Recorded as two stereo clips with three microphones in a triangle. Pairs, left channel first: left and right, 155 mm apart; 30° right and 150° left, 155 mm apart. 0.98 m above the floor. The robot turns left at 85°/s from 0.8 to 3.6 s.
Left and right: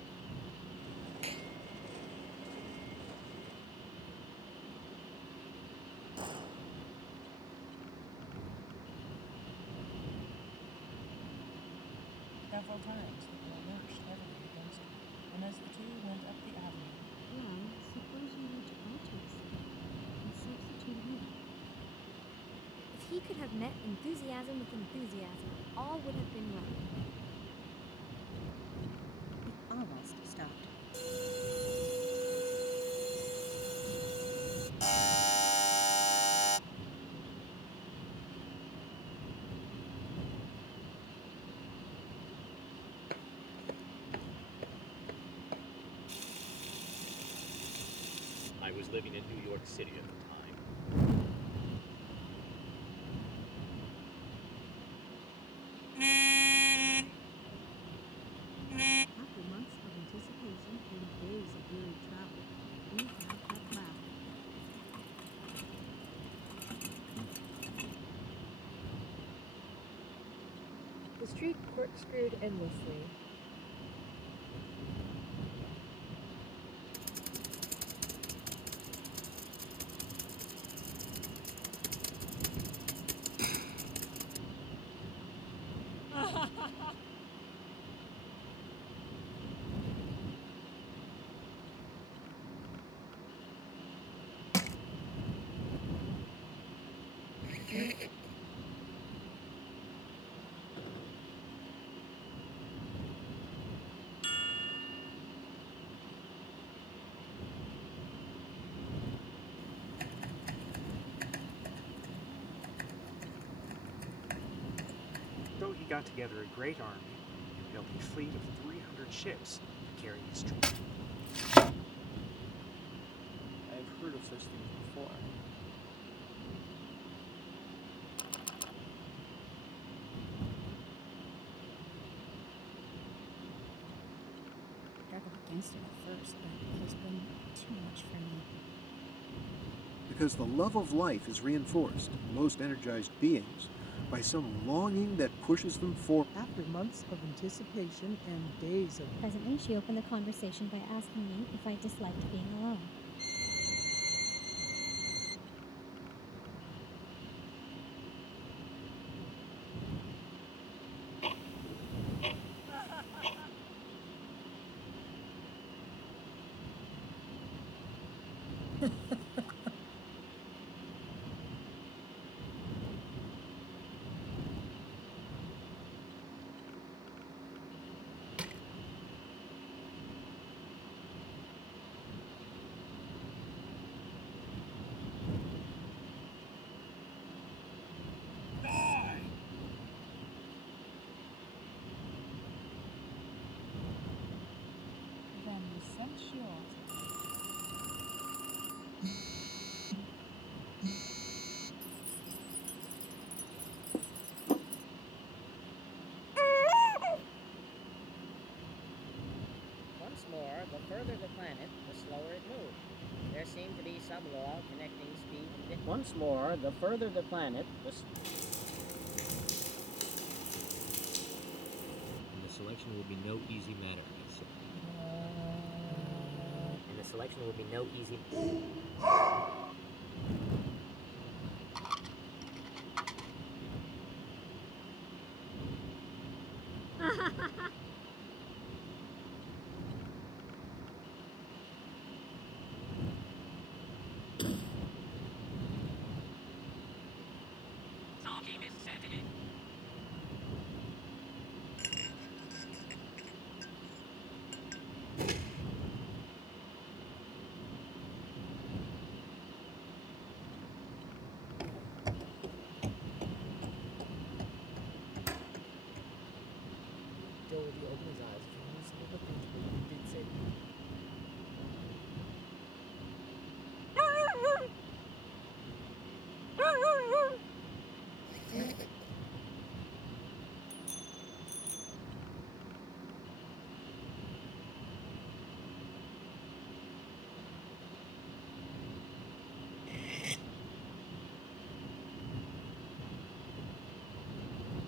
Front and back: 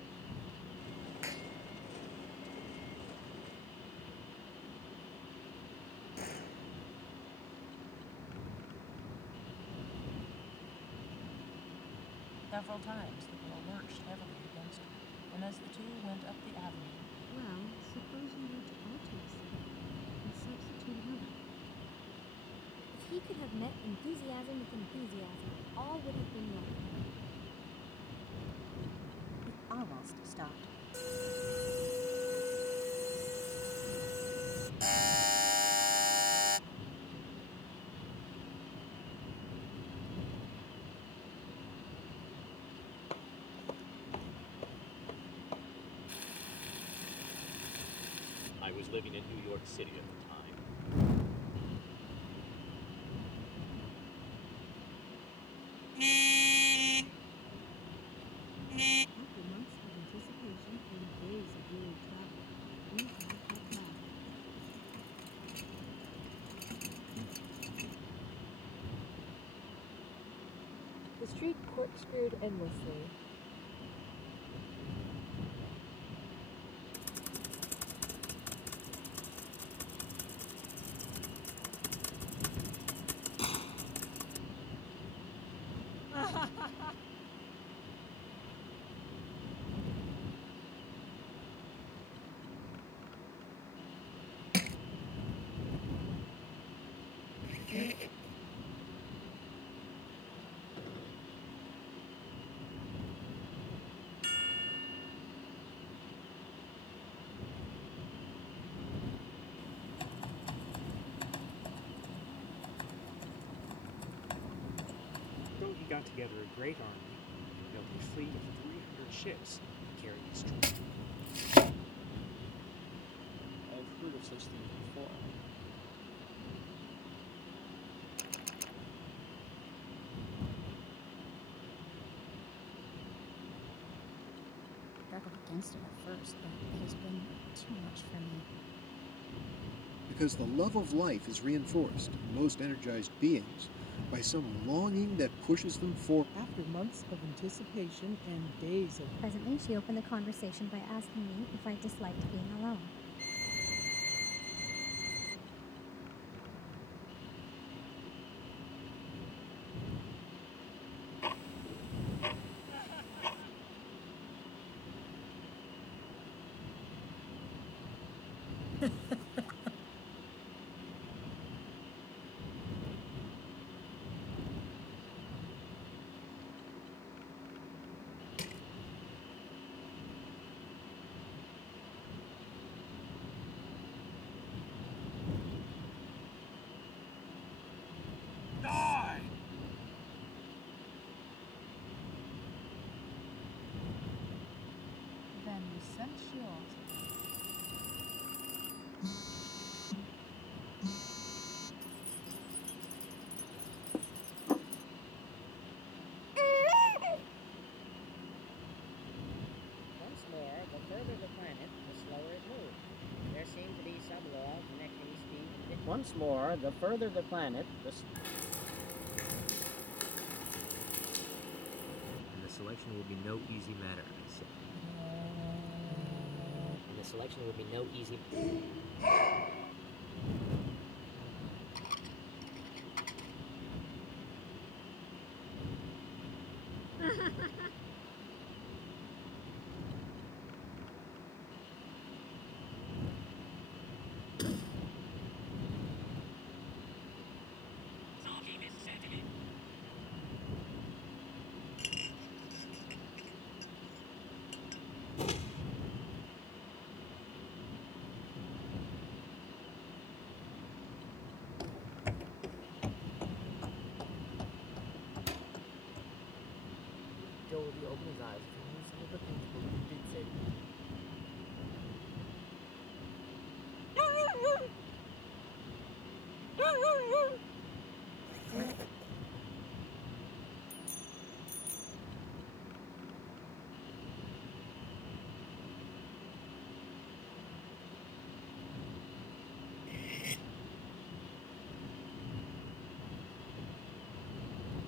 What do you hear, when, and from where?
1.2 s a clap: 135° right; by 1.5 s 160° right
6.2 s a gunshot: 30° right
12.5 s a woman speaking: 120° right
17.3 s a woman speaking: 40° left
22.9 s a woman speaking: straight ahead
29.5 s a woman speaking: 90° left
30.9 s an alarm: 140° right
34.8 s a buzzer: 130° left
43.1 s footsteps: 75° right
46.1 s frying: 130° right
48.6 s a man speaking: 70° right
56.0 s a car horn: 165° right
59.1 s a woman speaking: 20° left
63.0 s a rattle: 165° left
71.2 s a woman speaking: 80° right
76.9 s typing on a keyboard: 105° right
83.4 s a gunshot: 80° right
86.1 s laughter: 35° left
94.5 s crushing: 160° left
97.4 s a squeak: 70° right
100.8 s a gunshot: 30° left
104.2 s a chime: 140° left
109.6 s typing on a keyboard: 85° right
115.6 s a man speaking: straight ahead
120.6 s chopping: 175° left
123.7 s a man speaking: 165° right
128.2 s a camera shutter: 145° left
135.1 s a woman speaking: 85° right
140.1 s a man speaking: 165° left
146.3 s a woman speaking: 145° left
149.2 s a woman speaking: 40° left
153.2 s a violin: 45° left
161.2 s ticking: 45° left
162.7 s laughter: 15° right
168.8 s a giggle: 115° right
178.4 s crushing: 10° right
188.6 s a shout: 115° right
195.3 s a woman speaking: 140° right
196.9 s a phone ringing: 5° left
199.0 s a phone buzzing: 95° right
201.8 s keys jangling: 115° right
203.9 s dishes clattering: 45° left
206.4 s a baby crying: 160° left
210.0 s a man speaking: straight ahead
215.9 s a man speaking: 145° right
218.2 s dripping: 50° left
222.3 s a man speaking: 40° left
224.7 s singing: 170° right
226.9 s a man speaking: 165° right
228.3 s a shout: 25° right
231.8 s a dropped coin: 5° right
237.0 s laughter: straight ahead
244.4 s a door slam: 30° left
248.2 s whispering: 175° left
251.8 s a clink: 15° left
255.2 s a whoosh: 75° right
261.6 s running footsteps: 170° right; by 266.1 s 85° right
265.3 s a door slam: 160° right
267.2 s a man speaking: 110° right
274.0 s a dog barking: 20° right
278.3 s a squeak: 75° left
280.7 s a bicycle bell: 50° right
289.9 s cutlery clinking: 5° right